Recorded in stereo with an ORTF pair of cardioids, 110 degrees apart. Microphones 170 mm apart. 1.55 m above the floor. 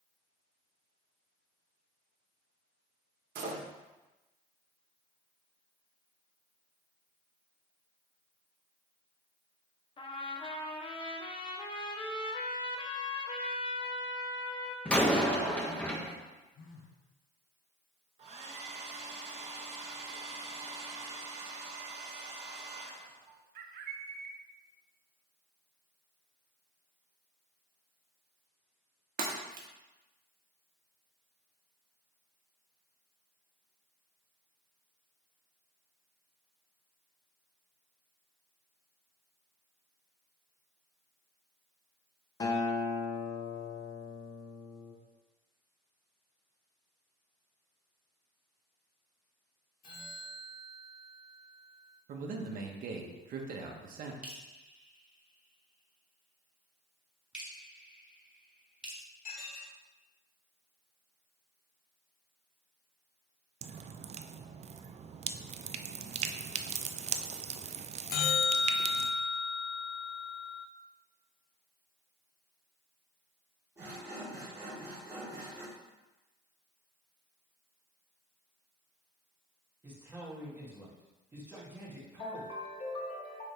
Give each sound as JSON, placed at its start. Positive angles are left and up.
{"t": 3.4, "sound": "a door slam", "azimuth_deg": -70, "distance_m": 1.7}
{"t": 10.0, "sound": "a trumpet", "azimuth_deg": 30, "distance_m": 1.2}
{"t": 14.8, "sound": "a door slam", "azimuth_deg": 5, "distance_m": 1.4}
{"t": 16.6, "sound": "a phone buzzing", "azimuth_deg": 60, "distance_m": 1.6}
{"t": 18.2, "sound": "a hair dryer", "azimuth_deg": -40, "distance_m": 1.6}
{"t": 23.6, "sound": "a bird", "azimuth_deg": -65, "distance_m": 0.8}
{"t": 29.2, "sound": "breaking glass", "azimuth_deg": -60, "distance_m": 1.8}
{"t": 42.4, "sound": "a guitar", "azimuth_deg": 25, "distance_m": 1.4}
{"t": 49.8, "sound": "a bell", "azimuth_deg": 60, "distance_m": 2.5}
{"t": 52.1, "sound": "a man speaking", "azimuth_deg": -60, "distance_m": 1.4}
{"t": 54.2, "sound": "dripping", "azimuth_deg": -5, "distance_m": 2.0}
{"t": 59.2, "sound": "dishes clattering", "azimuth_deg": 55, "distance_m": 2.5}
{"t": 63.6, "sound": "dripping", "azimuth_deg": -40, "distance_m": 0.6}
{"t": 68.1, "sound": "a bell", "azimuth_deg": 65, "distance_m": 0.9}
{"t": 73.8, "sound": "sawing", "azimuth_deg": -20, "distance_m": 3.5}
{"t": 79.8, "sound": "a man speaking", "azimuth_deg": -10, "distance_m": 3.0}
{"t": 82.2, "sound": "a ringtone", "azimuth_deg": 35, "distance_m": 1.7}